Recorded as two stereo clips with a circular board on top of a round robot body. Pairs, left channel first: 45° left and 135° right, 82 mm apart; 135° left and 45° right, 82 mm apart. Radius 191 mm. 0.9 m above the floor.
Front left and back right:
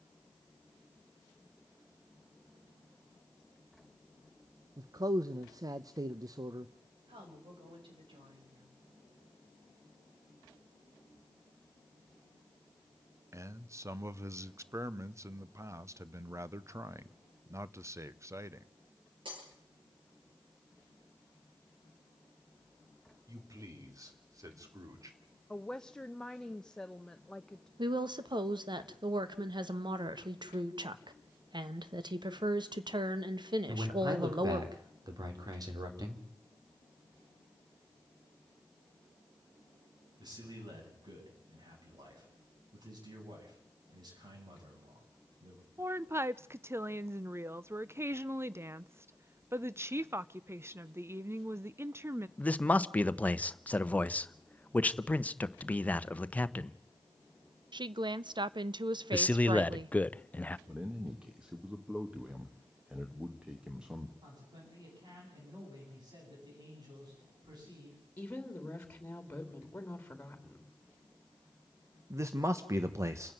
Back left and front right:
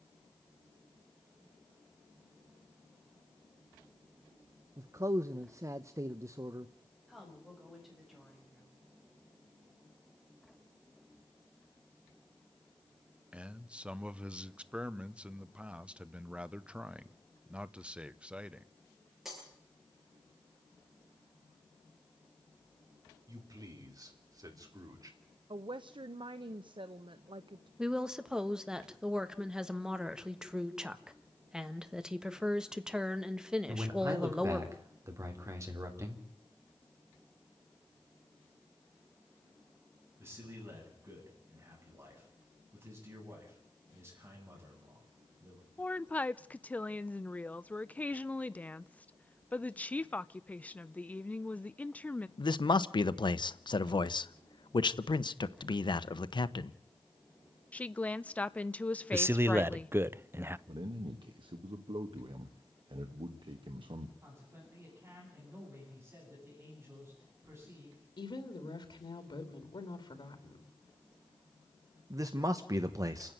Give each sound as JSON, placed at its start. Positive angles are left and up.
{"t": 4.8, "sound": "a man speaking", "azimuth_deg": -95, "distance_m": 0.8}
{"t": 7.1, "sound": "a woman speaking", "azimuth_deg": -130, "distance_m": 6.5}
{"t": 13.3, "sound": "a man speaking", "azimuth_deg": -110, "distance_m": 1.1}
{"t": 19.2, "sound": "breaking glass", "azimuth_deg": -130, "distance_m": 7.5}
{"t": 23.3, "sound": "a man speaking", "azimuth_deg": -85, "distance_m": 3.0}
{"t": 25.5, "sound": "a woman speaking", "azimuth_deg": -35, "distance_m": 0.8}
{"t": 27.8, "sound": "a woman speaking", "azimuth_deg": -125, "distance_m": 1.7}
{"t": 33.7, "sound": "a man speaking", "azimuth_deg": -95, "distance_m": 3.5}
{"t": 40.2, "sound": "a man speaking", "azimuth_deg": -105, "distance_m": 9.0}
{"t": 45.8, "sound": "a woman speaking", "azimuth_deg": -165, "distance_m": 0.7}
{"t": 52.4, "sound": "a man speaking", "azimuth_deg": 115, "distance_m": 1.0}
{"t": 57.7, "sound": "a woman speaking", "azimuth_deg": -150, "distance_m": 0.8}
{"t": 59.1, "sound": "a man speaking", "azimuth_deg": -10, "distance_m": 0.8}
{"t": 60.7, "sound": "a man speaking", "azimuth_deg": -55, "distance_m": 1.4}
{"t": 64.2, "sound": "a man speaking", "azimuth_deg": -100, "distance_m": 10.0}
{"t": 68.2, "sound": "a woman speaking", "azimuth_deg": 120, "distance_m": 3.0}
{"t": 72.1, "sound": "a man speaking", "azimuth_deg": -85, "distance_m": 1.2}